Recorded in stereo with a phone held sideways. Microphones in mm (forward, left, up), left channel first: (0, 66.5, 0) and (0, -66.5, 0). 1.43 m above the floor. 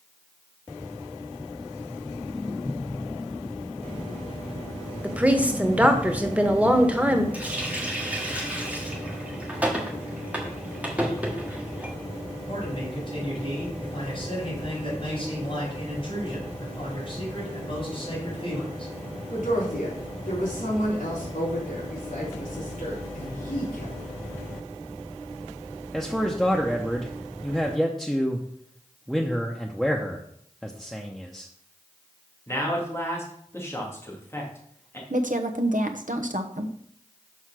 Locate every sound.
5.0 s a woman speaking: 10° right (ahead or behind), 1.1 m
7.3 s a running tap: 10° right (ahead or behind), 1.5 m
12.5 s a man speaking: 45° left (ahead or behind), 5 m
19.3 s a woman speaking: 85° left, 3.5 m
25.9 s a man speaking: centre (ahead or behind), 0.7 m
32.5 s a man speaking: 20° left (ahead or behind), 2.5 m
35.1 s a woman speaking: 80° right, 0.9 m